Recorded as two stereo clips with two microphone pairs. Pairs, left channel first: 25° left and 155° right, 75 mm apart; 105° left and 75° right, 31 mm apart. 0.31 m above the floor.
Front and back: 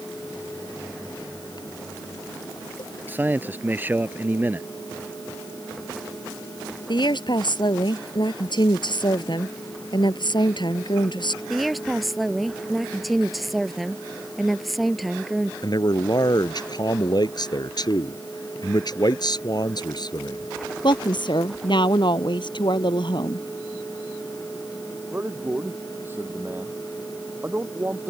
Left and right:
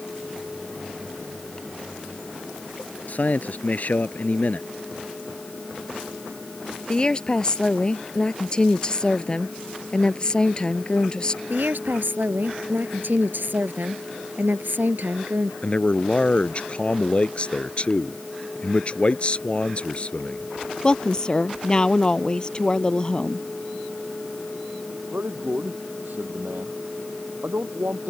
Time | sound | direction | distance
3.1 | a man speaking | 140° left | ?
6.9 | a woman speaking | 40° left | ?
11.5 | a woman speaking | 65° right | ?
15.6 | a man speaking | 55° left | ?
20.8 | a woman speaking | 40° left | ?
25.1 | a man speaking | 90° right | ?